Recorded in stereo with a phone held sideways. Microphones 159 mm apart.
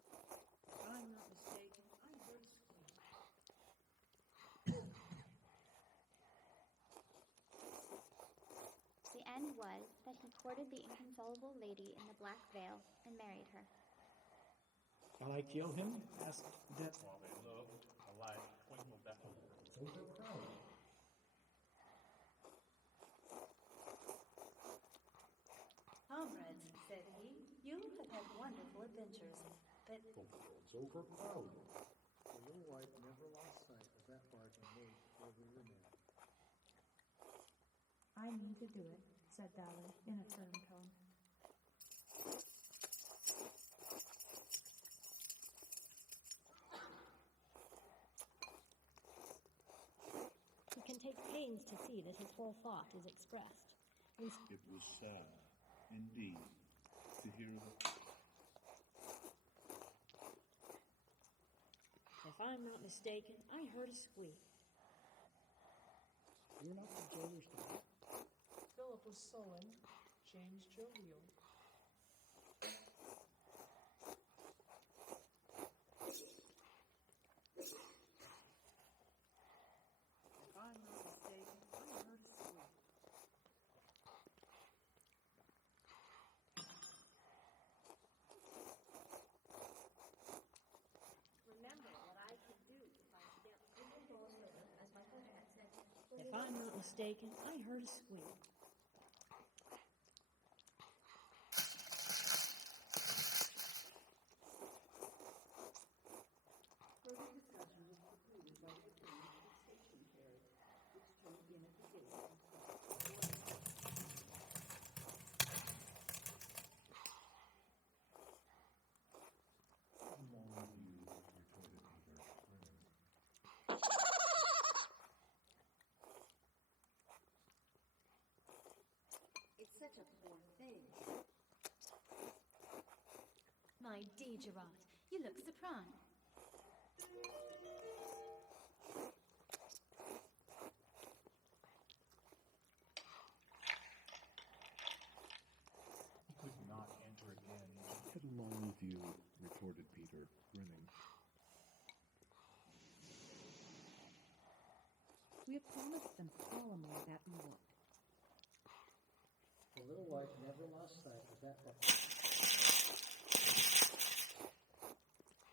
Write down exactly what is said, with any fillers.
If I'm not mistaken, I'm very square. The end was that he courted the inconsolable lady in the black veil and married her. Shall I kill him? Asked Death. While they looked, a light twinkled down. Those are proud. Comrades, said he, you have had wonderful adventures, but... The world's overcrowded. The little wife never lost sight of that bargain made before we were married. I mean to do it, said Ballard in a firm tone. He can take pains to see that his whole thought is expressed. It was sad, indeed, to hear that. If I'm not mistaken, I heard a squeak. You're not the jailer's daughter. Philip was sullen, James jovial. If I'm not mistaken, I heard a squeak. Remember what I could do if I could get little doors open, as my father had said. If I'm not mistaken, I heard a squeak. Further discussion was concluded by the return of the station carriage, which turned in at the gate. How long have you retorted Peter? It's such a poor thing. My dear Gerard, you look surprised. He could not enter again. Get along with you, retorted Peter, grinning. We have promised them solemnly that we would. The little wife never lost sight of that.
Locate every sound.
0.7 s a woman speaking: 80° right, 1.5 m; by 2.9 s 55° right (ahead or behind), 4.5 m
4.7 s a cough: 75° right (ahead or behind), 1.3 m
9.1 s a woman speaking: 5° right (ahead or behind), 0.9 m
15.2 s a man speaking: 45° right (ahead or behind), 1.4 m
17.0 s a man speaking: 20° right (ahead or behind), 5.5 m
19.2 s a man speaking: 20° right (ahead or behind), 9.5 m
26.1 s a woman speaking: 5° left (ahead or behind), 4 m
30.1 s a man speaking: 35° right (ahead or behind), 4.5 m
32.3 s a man speaking: 20° left (ahead or behind), 2.5 m
38.2 s a woman speaking: 20° left (ahead or behind), 2 m
41.8 s keys jangling: 60° left (ahead or behind), 1.8 m
46.5 s a sneeze: 35° right (ahead or behind), 9.5 m
50.8 s a woman speaking: 40° left (ahead or behind), 1.0 m
54.5 s a man speaking: 55° left (ahead or behind), 1.5 m
57.8 s a clap: 40° right (ahead or behind), 1.4 m
62.2 s a woman speaking: 50° left (ahead or behind), 0.8 m
66.6 s a man speaking: 60° right (ahead or behind), 1.5 m
68.8 s a woman speaking: 20° right (ahead or behind), 1.3 m
72.6 s a snare drum: 80° right, 0.7 m
76.0 s a whoosh: 80° right, 5.5 m
80.4 s a woman speaking: 15° left (ahead or behind), 2.5 m
86.6 s breaking glass: 10° right (ahead or behind), 6 m
91.5 s a woman speaking: 15° right (ahead or behind), 4.5 m
93.8 s a woman speaking: 85° right, 5.5 m
96.2 s a woman speaking: 50° right (ahead or behind), 1.4 m
101.5 s crumpling: 20° right (ahead or behind), 1.5 m
107.0 s a woman speaking: 75° right (ahead or behind), 3.5 m
112.9 s typing on a keyboard: centre (ahead or behind), 4.5 m
117.0 s a finger snap: 55° right (ahead or behind), 1.3 m
120.0 s a man speaking: 55° right (ahead or behind), 3.5 m
123.7 s laughter: 35° right (ahead or behind), 0.7 m
129.6 s a woman speaking: 55° right (ahead or behind), 4 m
133.8 s a woman speaking: centre (ahead or behind), 1.6 m
137.0 s a piano: 55° right (ahead or behind), 8.5 m
143.0 s chewing: 45° right (ahead or behind), 1.6 m
146.3 s a man speaking: 30° right (ahead or behind), 6 m
148.1 s a man speaking: 65° right (ahead or behind), 0.6 m
152.7 s an explosion: 75° right (ahead or behind), 10 m
155.5 s a woman speaking: 70° right (ahead or behind), 0.6 m
159.8 s a man speaking: 35° right (ahead or behind), 2.5 m
161.8 s crumpling: 45° right (ahead or behind), 1.1 m